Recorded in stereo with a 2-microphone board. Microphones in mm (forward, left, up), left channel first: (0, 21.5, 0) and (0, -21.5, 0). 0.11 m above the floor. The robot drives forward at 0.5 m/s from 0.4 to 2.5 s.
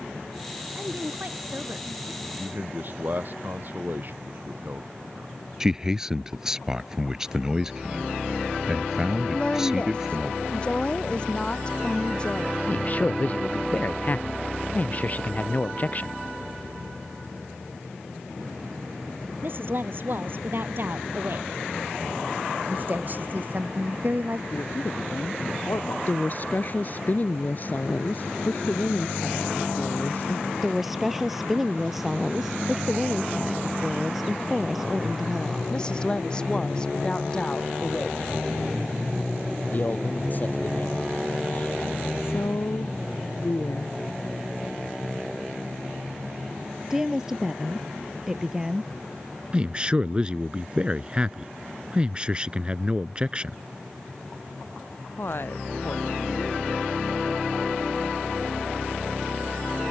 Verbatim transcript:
I'm being quite sober. These are just last consolations, we hope. She hastened to the spot from which the noise came, and found it Learn proceeded this. from a... Joy is not only joy. I am sure Lizzie will be very happy. I am sure she can have no objection. Missus Levis was, without doubt, awake. Instead, she sees something very like the repeated one. There were special spinning wheel songs, which the women sang before. There were special spinning wheel songs, which the women sang before in chorus or in duet. Missus Levis was, without doubt, awake. The old woman said at last. So dear. Dear Mister Benton, it began. I am sure Lizzie will be very happy. I am sure she can have no objection. Why, what?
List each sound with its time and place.
0.8 s a woman speaking: 40° right (ahead or behind)
2.2 s a man speaking: 45° right (ahead or behind)
5.6 s a man speaking: 10° right (ahead or behind)
9.3 s a woman speaking: 20° left (ahead or behind)
12.7 s a man speaking: 35° left (ahead or behind)
19.4 s a woman speaking: 50° right (ahead or behind)
22.7 s a woman speaking: 45° right (ahead or behind)
24.5 s a man speaking: 80° left
26.1 s a woman speaking: 45° left (ahead or behind)
30.6 s a woman speaking: 5° right (ahead or behind)
35.7 s a woman speaking: 20° left (ahead or behind)
39.7 s a man speaking: 40° left (ahead or behind)
42.1 s a woman speaking: 65° left (ahead or behind)
46.9 s a woman speaking: 15° right (ahead or behind)
49.5 s a man speaking: 25° right (ahead or behind)
55.2 s a woman speaking: 60° left (ahead or behind)